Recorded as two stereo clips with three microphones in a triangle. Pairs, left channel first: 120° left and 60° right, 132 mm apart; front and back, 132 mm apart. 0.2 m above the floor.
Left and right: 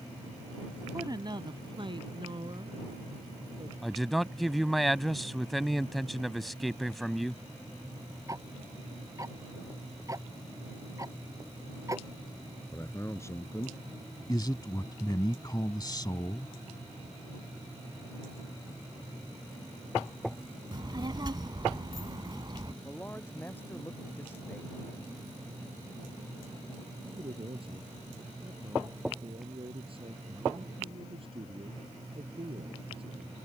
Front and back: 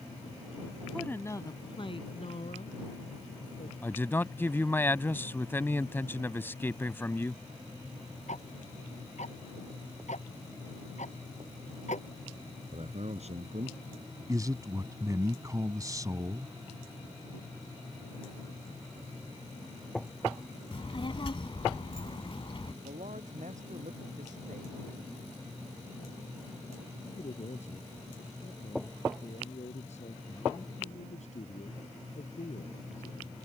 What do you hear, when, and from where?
0.9 s a woman speaking: 75° right; by 3.7 s 10° right
3.8 s a man speaking: 30° left
8.3 s ticking: 5° left
12.7 s a man speaking: 175° right
14.3 s a man speaking: 145° left
20.7 s a child speaking: 20° right
22.8 s a man speaking: 165° right
27.1 s a man speaking: 20° right